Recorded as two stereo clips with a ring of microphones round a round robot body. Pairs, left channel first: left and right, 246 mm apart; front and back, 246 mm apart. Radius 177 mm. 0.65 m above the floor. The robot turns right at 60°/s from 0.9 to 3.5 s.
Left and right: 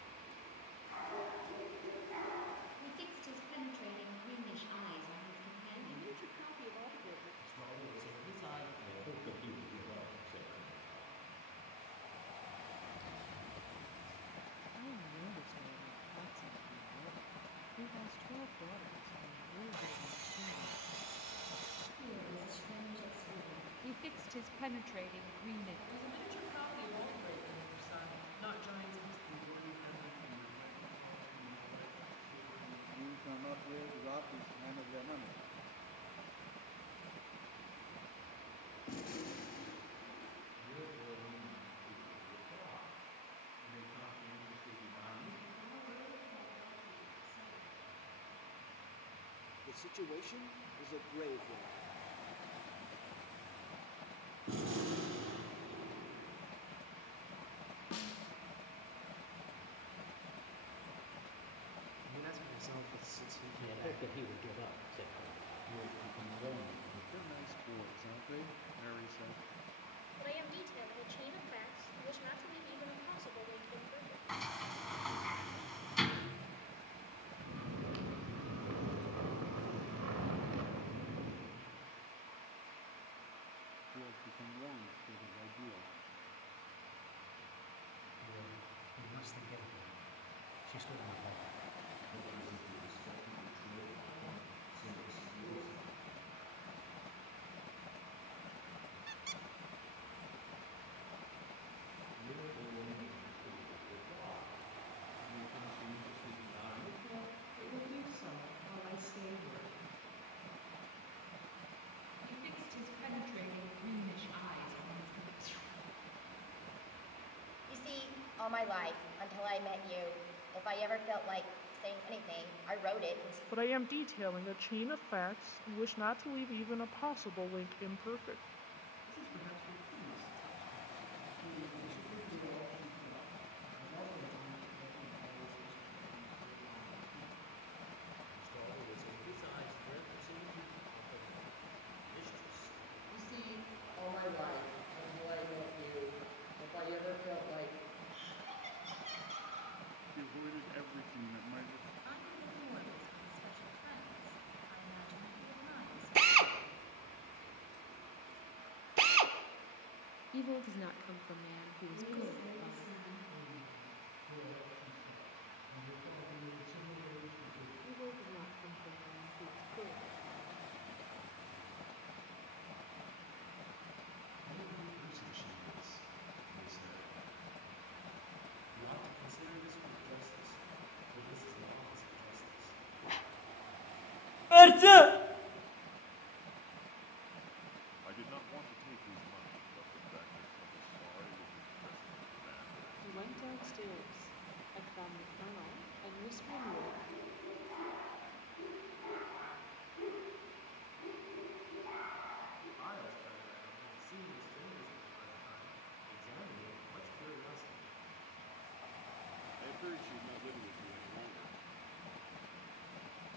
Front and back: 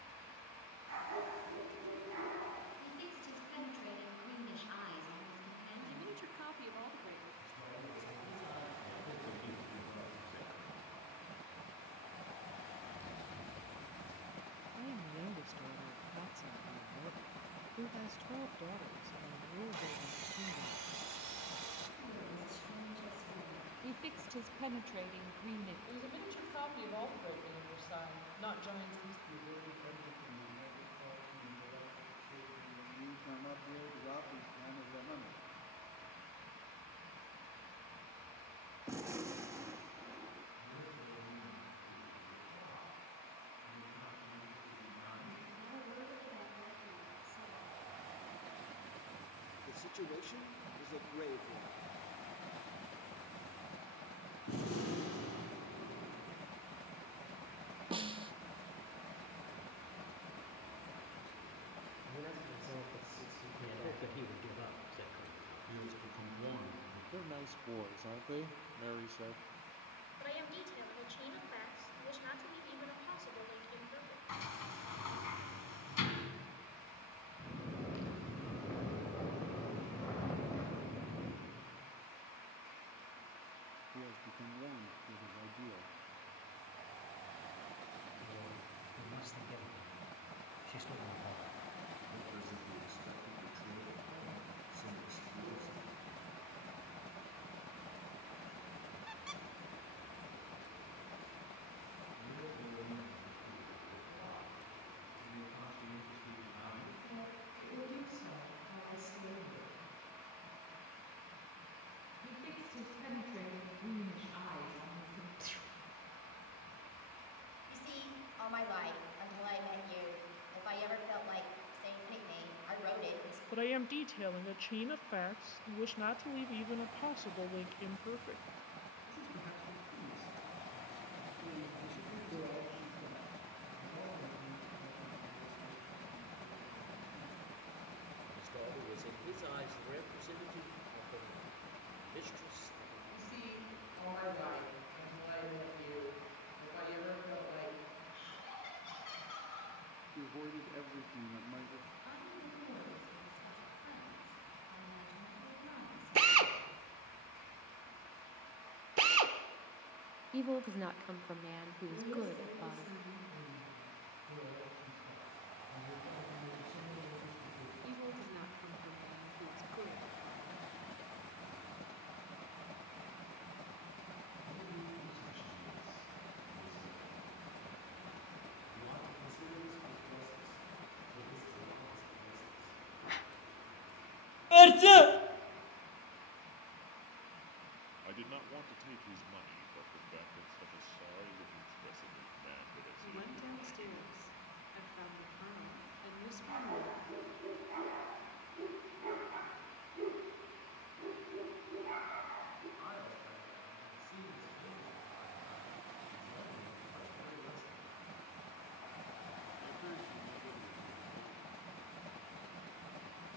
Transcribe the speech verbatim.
He fixed his penetrating greenish eyes on his I companion. need your copy of Audible. Suaranya seperti saat Nero pergi mencoba untuk sehat. I am the youngest daughter of Patsa of Nairobi, who has twelve daughters and rules over a kingdom of five. You are as strange as food. He fixed his penetrating greenish... There's a miniature copy of Alderating on your side. Not giants history, very friendly to you. Very welcome and polite. You cannot raid Rafi's hand of Yaman. You're going to reply. You're conscientious Imani. The situation is a grave one. He asked himself with six feet. He had hoped that he would give up, said Kotal. He was to conform. They're nice boys, aren't they? Mary said. But I am detailing a chain of facts you wish not to leave even a possible link imperfect. He has become one with his ideals. Well, we mustn't get ahead. She stood in the hall. As if we expected to tread upon some explosive. You're going to reply. You're conscientiously Imani. Well, it will do so while I stay here. He fixed his penetrating greenish eyes on his companion. You see, all my life, until I met you, if I ever felt like saying anything, I wrote it. But I am detailing a chain of facts and wish not to leave even a possible link imperfect. This is perhaps the prettiest circumstance. The basically did all she could, and ultimately helping Paris history come to a grinding halt. Mister Alder was emphasized representative of the mistress. You see, all my life, until I met you, if I ever felt like... He avoided everything that might have... I knew the boys were his special friends. I imagine that he would not have said... Evil does not come from man who is good, Father. Good, she thought. And you're talking with the similarities between... Evil does not come from man who is good, Father. All your possessions, Mister Do not consider this with justice, for this is the house of justice. Arthur! I did not want to take his money, but the fact that such a sorry-looking specimen demanded it. He went downstairs and found the Colonel and Miss Winwood. Miles turned around and, seeing the strangers for the last time, examined him with much curiosity. I fear she knows little of your behavior.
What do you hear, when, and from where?
0.9 s a dog barking: 160° left, 5 m; by 2.7 s 95° right, 5 m
2.8 s a woman speaking: 15° right, 8.5 m; by 6.1 s 30° left, 8.5 m
5.8 s a woman speaking: 155° right, 1.3 m
7.4 s a man speaking: 5° left, 6 m
8.8 s a man speaking: 25° left, 8.5 m
12.8 s chewing: 80° left, 10 m
14.8 s a woman speaking: 135° left, 0.6 m
19.7 s sawing: 140° right, 0.7 m
22.0 s a woman speaking: 20° left, 7.5 m
23.8 s a woman speaking: straight behind, 1.2 m
25.9 s a woman speaking: 70° left, 5 m
29.3 s a man speaking: 120° right, 3 m
33.0 s a man speaking: 45° right, 1.5 m
38.9 s a gunshot: 110° left, 1.0 m
40.6 s a man speaking: 5° right, 8.5 m
45.5 s a woman speaking: 130° left, 6.5 m
49.7 s a man speaking: 40° left, 1.3 m
54.5 s a gunshot: 55° right, 8 m
57.9 s a snare drum: 110° left, 0.7 m
62.1 s a man speaking: 100° right, 1.7 m
63.6 s a man speaking: 30° left, 1.7 m
65.7 s a man speaking: 170° right, 2.5 m
67.1 s a man speaking: 120° left, 1.0 m
70.2 s a woman speaking: 35° left, 3 m
74.3 s a sliding door: straight ahead, 3.5 m
77.4 s snoring: 80° right, 3.5 m
83.9 s a man speaking: 170° right, 0.6 m
88.2 s a man speaking: 50° left, 3.5 m
92.1 s a man speaking: 150° left, 9 m
99.1 s a squeak: 95° right, 0.7 m
102.2 s a man speaking: 25° right, 9.5 m
107.0 s a woman speaking: 5° right, 8.5 m
112.2 s a woman speaking: 95° right, 9 m
115.4 s a gunshot: 125° left, 3 m
117.7 s a woman speaking: 5° left, 4 m
123.5 s a woman speaking: 20° left, 0.5 m
129.1 s a man speaking: 45° left, 5.5 m
131.4 s a woman speaking: 120° left, 8.5 m
133.7 s a man speaking: 25° left, 6.5 m
138.4 s a man speaking: 135° left, 2.5 m
143.1 s a woman speaking: 15° left, 10 m
148.1 s laughter: 30° right, 7.5 m
150.2 s a man speaking: 105° right, 1.0 m
152.1 s a woman speaking: 55° right, 4.5 m
156.2 s a drill: 130° right, 0.6 m
160.3 s a woman speaking: 100° left, 1.0 m
161.9 s a woman speaking: 105° left, 9 m
163.3 s a woman speaking: 130° right, 2.5 m
167.8 s a woman speaking: 170° left, 1.6 m
174.5 s a man speaking: 75° right, 4.5 m
178.7 s a man speaking: 55° right, 5 m
183.0 s a whoosh: 35° left, 0.7 m
184.5 s a scream: 20° left, 0.6 m
188.0 s a man speaking: 165° left, 1.1 m
193.0 s a woman speaking: 20° left, 2 m
196.5 s a dog barking: 125° left, 8 m
202.8 s a man speaking: 10° left, 6 m
209.6 s a man speaking: 45° right, 1.4 m